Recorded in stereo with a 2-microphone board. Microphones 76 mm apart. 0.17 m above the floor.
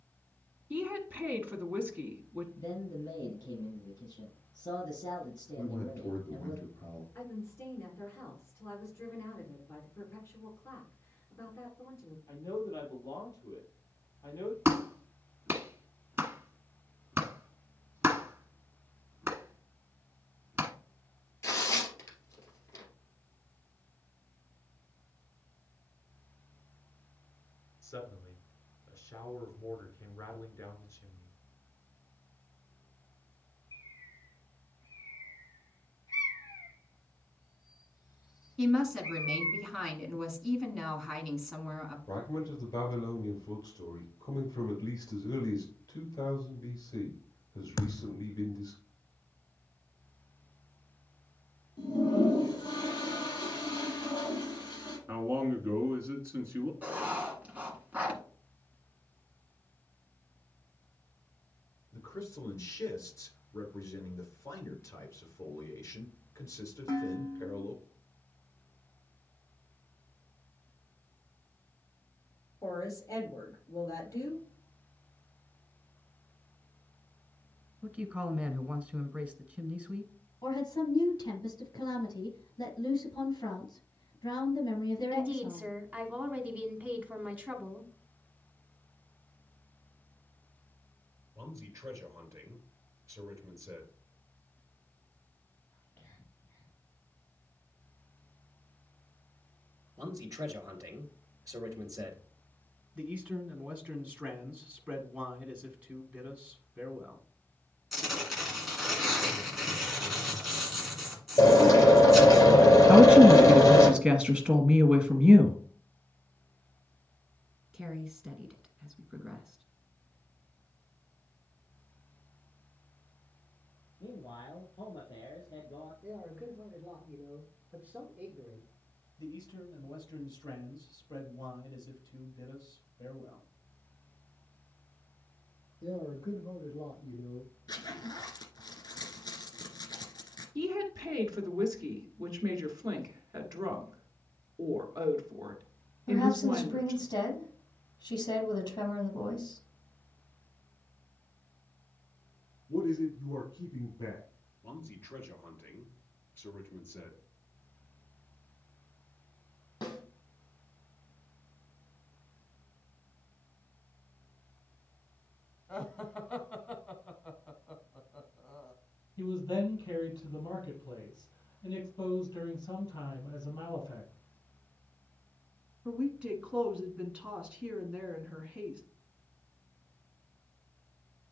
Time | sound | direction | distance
0.7 | a woman speaking | 25° right (ahead or behind) | 1.5 m
2.6 | a man speaking | 55° left (ahead or behind) | 5 m
5.5 | a man speaking | 30° left (ahead or behind) | 3.5 m
7.2 | a woman speaking | 35° left (ahead or behind) | 3 m
12.3 | a man speaking | 40° left (ahead or behind) | 3 m
14.7 | a clap | 30° right (ahead or behind) | 1.5 m
21.4 | tearing paper | 35° left (ahead or behind) | 2 m
27.8 | a man speaking | 35° left (ahead or behind) | 2.5 m
33.7 | a bird | 55° left (ahead or behind) | 1.2 m
38.6 | a woman speaking | 5° right (ahead or behind) | 1.8 m
42.1 | a man speaking | 50° left (ahead or behind) | 3.5 m
47.8 | a thud | 50° left (ahead or behind) | 0.5 m
51.8 | a toilet flushing | 60° left (ahead or behind) | 5 m
55.1 | a man speaking | 35° right (ahead or behind) | 1.9 m
56.8 | writing | 20° right (ahead or behind) | 2 m
61.9 | a man speaking | 40° left (ahead or behind) | 3 m
66.9 | dishes clattering | 50° left (ahead or behind) | 3 m
72.6 | a woman speaking | 40° left (ahead or behind) | 4 m
77.8 | a man speaking | 20° right (ahead or behind) | 1.2 m
80.4 | a woman speaking | 60° left (ahead or behind) | 3 m
85.1 | a woman speaking | 20° right (ahead or behind) | 1.4 m
91.3 | a man speaking | 40° right (ahead or behind) | 3 m
95.7 | whispering | 30° left (ahead or behind) | 4.5 m
100.0 | a man speaking | 50° right (ahead or behind) | 2 m
103.0 | a man speaking | 20° right (ahead or behind) | 1.4 m
107.9 | tearing paper | centre (ahead or behind) | 2 m
111.4 | a drill | 45° left (ahead or behind) | 3 m
112.9 | a woman speaking | 15° right (ahead or behind) | 1.6 m
117.7 | a woman speaking | 10° right (ahead or behind) | 1.5 m
124.0 | a man speaking | 70° left (ahead or behind) | 3 m
126.0 | a man speaking | 20° right (ahead or behind) | 2.5 m
129.2 | a man speaking | 50° left (ahead or behind) | 4 m
135.8 | a man speaking | 65° left (ahead or behind) | 3.5 m
137.7 | a zipper | 60° left (ahead or behind) | 1.8 m
140.6 | a woman speaking | 55° right (ahead or behind) | 1.7 m
146.1 | a woman speaking | 60° left (ahead or behind) | 4 m
152.7 | a man speaking | 65° left (ahead or behind) | 3.5 m
154.6 | a man speaking | 25° left (ahead or behind) | 2.5 m
159.8 | a snare drum | 65° left (ahead or behind) | 3.5 m
165.7 | laughter | 15° left (ahead or behind) | 1.1 m
169.2 | a man speaking | 60° left (ahead or behind) | 4.5 m
175.8 | a woman speaking | 15° right (ahead or behind) | 1.7 m